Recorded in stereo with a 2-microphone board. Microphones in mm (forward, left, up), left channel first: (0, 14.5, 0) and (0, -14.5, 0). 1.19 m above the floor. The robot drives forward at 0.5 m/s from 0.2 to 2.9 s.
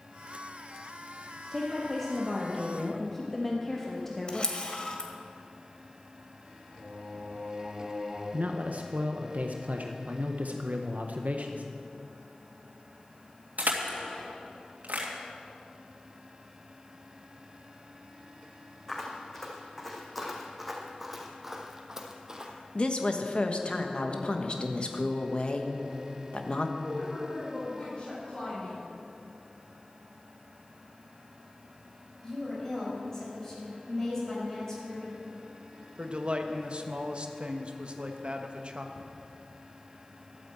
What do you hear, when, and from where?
1.5 s a woman speaking: 5° left (ahead or behind), 1.7 m; by 4.5 s 10° left (ahead or behind), 1.0 m
4.3 s a camera shutter: 35° left (ahead or behind), 1.6 m
6.7 s singing: 10° left (ahead or behind), 4.5 m
8.3 s a man speaking: 65° right (ahead or behind), 0.7 m
13.6 s crushing: 80° right, 2 m
18.9 s footsteps: 10° left (ahead or behind), 3 m; by 22.5 s 25° right (ahead or behind), 1.5 m
22.8 s a woman speaking: 40° left (ahead or behind), 1.3 m
26.8 s a woman speaking: 40° left (ahead or behind), 5 m
32.2 s a woman speaking: 20° left (ahead or behind), 5.5 m
36.0 s a man speaking: 40° right (ahead or behind), 1.1 m
39.0 s ticking: 35° left (ahead or behind), 5 m